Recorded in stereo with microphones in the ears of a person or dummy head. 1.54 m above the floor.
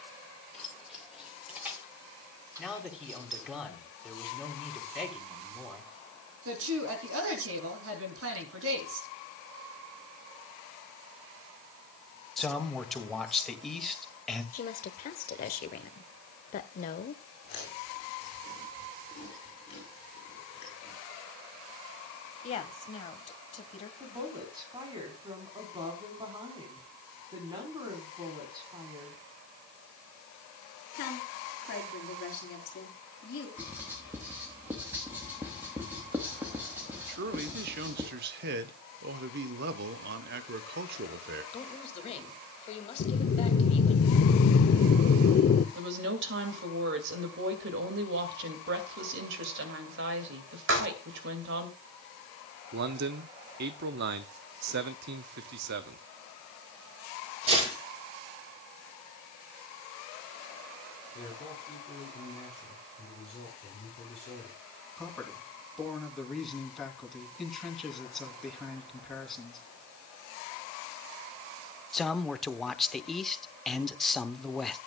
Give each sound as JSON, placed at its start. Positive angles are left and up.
{"t": 0.5, "sound": "keys jangling", "side_deg": 5, "distance_m": 2.5}
{"t": 2.6, "sound": "a man speaking", "side_deg": 0, "distance_m": 4.0}
{"t": 6.5, "sound": "a woman speaking", "side_deg": -85, "distance_m": 3.0}
{"t": 12.4, "sound": "a man speaking", "side_deg": 5, "distance_m": 1.9}
{"t": 14.5, "sound": "a woman speaking", "side_deg": 45, "distance_m": 1.0}
{"t": 17.4, "sound": "chewing", "side_deg": 35, "distance_m": 7.0}
{"t": 22.4, "sound": "a woman speaking", "side_deg": 35, "distance_m": 1.5}
{"t": 24.0, "sound": "a woman speaking", "side_deg": -25, "distance_m": 4.0}
{"t": 30.9, "sound": "a woman speaking", "side_deg": 55, "distance_m": 3.5}
{"t": 33.6, "sound": "writing", "side_deg": -10, "distance_m": 1.0}
{"t": 37.1, "sound": "a man speaking", "side_deg": -65, "distance_m": 0.9}
{"t": 41.5, "sound": "a woman speaking", "side_deg": 40, "distance_m": 2.0}
{"t": 43.0, "sound": "breathing", "side_deg": 55, "distance_m": 0.7}
{"t": 45.8, "sound": "a woman speaking", "side_deg": -70, "distance_m": 2.0}
{"t": 50.7, "sound": "writing", "side_deg": -75, "distance_m": 3.5}
{"t": 52.7, "sound": "a man speaking", "side_deg": -60, "distance_m": 0.6}
{"t": 57.5, "sound": "a gunshot", "side_deg": -40, "distance_m": 4.0}
{"t": 61.1, "sound": "a man speaking", "side_deg": 35, "distance_m": 9.0}
{"t": 65.0, "sound": "a man speaking", "side_deg": 0, "distance_m": 3.0}
{"t": 71.9, "sound": "a man speaking", "side_deg": 0, "distance_m": 0.8}